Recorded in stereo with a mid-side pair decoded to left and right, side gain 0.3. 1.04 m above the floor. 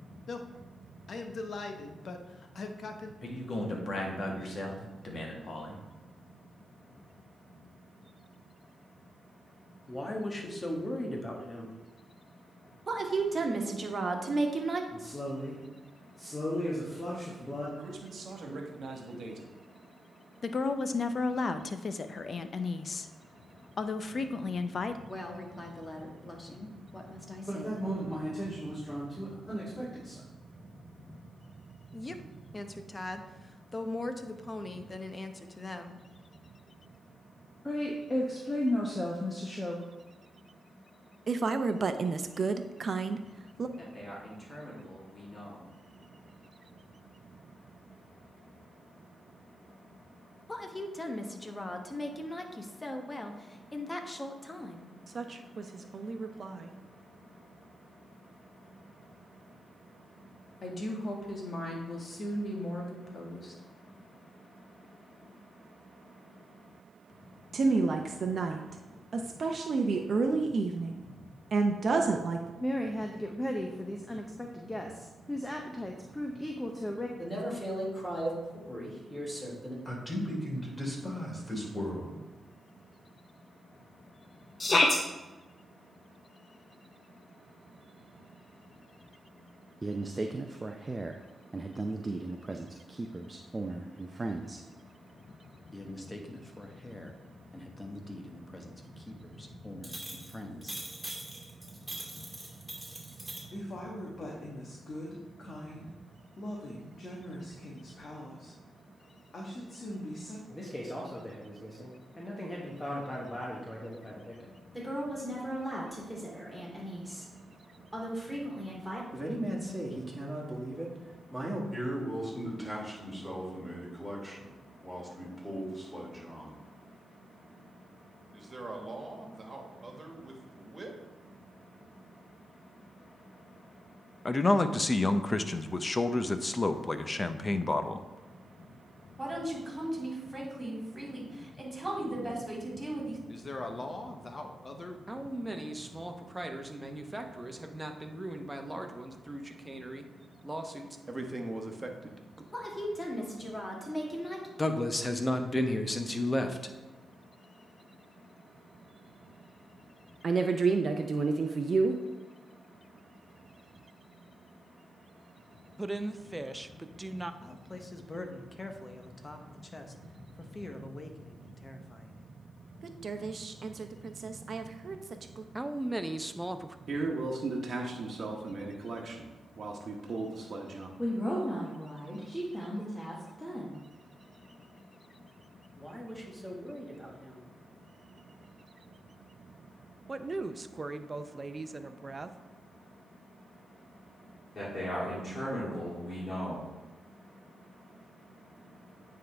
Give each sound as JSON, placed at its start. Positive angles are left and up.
{"t": 0.3, "sound": "a man speaking", "azimuth_deg": 65, "distance_m": 0.8}
{"t": 3.2, "sound": "a man speaking", "azimuth_deg": 60, "distance_m": 1.6}
{"t": 9.9, "sound": "a woman speaking", "azimuth_deg": 40, "distance_m": 1.4}
{"t": 12.9, "sound": "a woman speaking", "azimuth_deg": -45, "distance_m": 1.2}
{"t": 14.9, "sound": "a man speaking", "azimuth_deg": 40, "distance_m": 1.7}
{"t": 17.8, "sound": "a man speaking", "azimuth_deg": -65, "distance_m": 1.3}
{"t": 20.4, "sound": "a woman speaking", "azimuth_deg": 60, "distance_m": 0.6}
{"t": 25.1, "sound": "a woman speaking", "azimuth_deg": 30, "distance_m": 1.6}
{"t": 27.5, "sound": "a man speaking", "azimuth_deg": 25, "distance_m": 3.0}
{"t": 31.9, "sound": "a woman speaking", "azimuth_deg": 35, "distance_m": 0.8}
{"t": 37.6, "sound": "a woman speaking", "azimuth_deg": 25, "distance_m": 0.9}
{"t": 41.3, "sound": "a woman speaking", "azimuth_deg": -50, "distance_m": 0.6}
{"t": 43.8, "sound": "a man speaking", "azimuth_deg": 35, "distance_m": 3.0}
{"t": 50.5, "sound": "a woman speaking", "azimuth_deg": 30, "distance_m": 1.0}
{"t": 55.1, "sound": "a woman speaking", "azimuth_deg": -50, "distance_m": 0.9}
{"t": 60.6, "sound": "a woman speaking", "azimuth_deg": 55, "distance_m": 1.7}
{"t": 67.5, "sound": "a woman speaking", "azimuth_deg": -55, "distance_m": 0.6}
{"t": 72.6, "sound": "a woman speaking", "azimuth_deg": 25, "distance_m": 0.7}
{"t": 77.2, "sound": "a man speaking", "azimuth_deg": 10, "distance_m": 3.0}
{"t": 79.8, "sound": "a man speaking", "azimuth_deg": 20, "distance_m": 3.5}
{"t": 84.6, "sound": "a shout", "azimuth_deg": 45, "distance_m": 0.6}
{"t": 89.8, "sound": "a man speaking", "azimuth_deg": -25, "distance_m": 0.5}
{"t": 95.7, "sound": "a man speaking", "azimuth_deg": 25, "distance_m": 1.3}
{"t": 99.8, "sound": "a clink", "azimuth_deg": -5, "distance_m": 2.5}
{"t": 103.5, "sound": "a woman speaking", "azimuth_deg": 55, "distance_m": 1.3}
{"t": 110.5, "sound": "a man speaking", "azimuth_deg": 25, "distance_m": 1.3}
{"t": 114.7, "sound": "a woman speaking", "azimuth_deg": 0, "distance_m": 3.0}
{"t": 119.1, "sound": "a man speaking", "azimuth_deg": -5, "distance_m": 2.0}
{"t": 121.7, "sound": "a man speaking", "azimuth_deg": 10, "distance_m": 3.0}
{"t": 128.3, "sound": "a man speaking", "azimuth_deg": -30, "distance_m": 1.7}
{"t": 134.2, "sound": "a man speaking", "azimuth_deg": 35, "distance_m": 0.6}
{"t": 139.2, "sound": "a woman speaking", "azimuth_deg": -15, "distance_m": 2.5}
{"t": 143.3, "sound": "a man speaking", "azimuth_deg": 45, "distance_m": 0.7}
{"t": 145.1, "sound": "a man speaking", "azimuth_deg": -10, "distance_m": 1.0}
{"t": 151.1, "sound": "a man speaking", "azimuth_deg": -20, "distance_m": 1.2}
{"t": 152.5, "sound": "a woman speaking", "azimuth_deg": 25, "distance_m": 1.8}
{"t": 154.6, "sound": "a man speaking", "azimuth_deg": 35, "distance_m": 0.9}
{"t": 160.2, "sound": "a woman speaking", "azimuth_deg": -50, "distance_m": 0.5}
{"t": 165.8, "sound": "a woman speaking", "azimuth_deg": -15, "distance_m": 0.5}
{"t": 167.4, "sound": "a man speaking", "azimuth_deg": 35, "distance_m": 1.0}
{"t": 172.8, "sound": "a woman speaking", "azimuth_deg": -55, "distance_m": 0.8}
{"t": 175.6, "sound": "a man speaking", "azimuth_deg": -5, "distance_m": 0.6}
{"t": 176.9, "sound": "a man speaking", "azimuth_deg": -55, "distance_m": 1.1}
{"t": 181.0, "sound": "a woman speaking", "azimuth_deg": 20, "distance_m": 1.6}
{"t": 185.8, "sound": "a woman speaking", "azimuth_deg": 10, "distance_m": 1.8}
{"t": 190.1, "sound": "a woman speaking", "azimuth_deg": -30, "distance_m": 0.6}
{"t": 194.6, "sound": "a man speaking", "azimuth_deg": 45, "distance_m": 2.5}